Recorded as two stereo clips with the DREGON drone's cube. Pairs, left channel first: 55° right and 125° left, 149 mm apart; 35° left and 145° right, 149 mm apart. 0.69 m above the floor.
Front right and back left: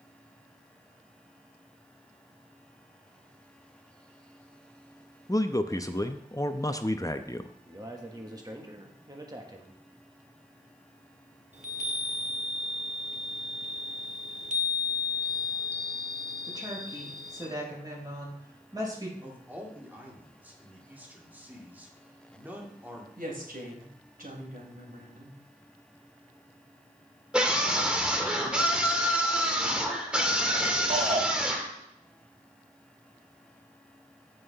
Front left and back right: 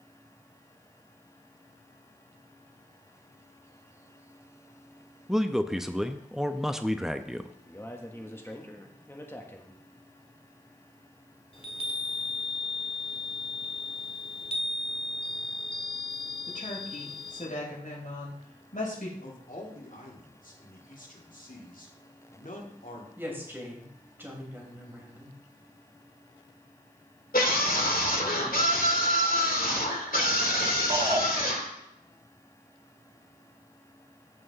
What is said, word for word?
Will you go peaceably, or must we drag you? He realized that he was a stranger and attacked him. The turkey, said Agamemnon, must be... Of all the islands in the eastern seas, none are... Yes, Jade, Johnny Agamemnon.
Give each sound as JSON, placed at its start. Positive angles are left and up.
{"t": 5.3, "sound": "a man speaking", "azimuth_deg": -65, "distance_m": 0.6}
{"t": 7.7, "sound": "a man speaking", "azimuth_deg": 95, "distance_m": 1.3}
{"t": 11.5, "sound": "a chime", "azimuth_deg": 85, "distance_m": 1.2}
{"t": 16.5, "sound": "a woman speaking", "azimuth_deg": 60, "distance_m": 4.0}
{"t": 19.2, "sound": "a man speaking", "azimuth_deg": 45, "distance_m": 2.0}
{"t": 23.2, "sound": "a woman speaking", "azimuth_deg": 140, "distance_m": 3.0}
{"t": 27.3, "sound": "a scream", "azimuth_deg": 40, "distance_m": 2.0}
{"t": 30.9, "sound": "a shout", "azimuth_deg": 155, "distance_m": 1.8}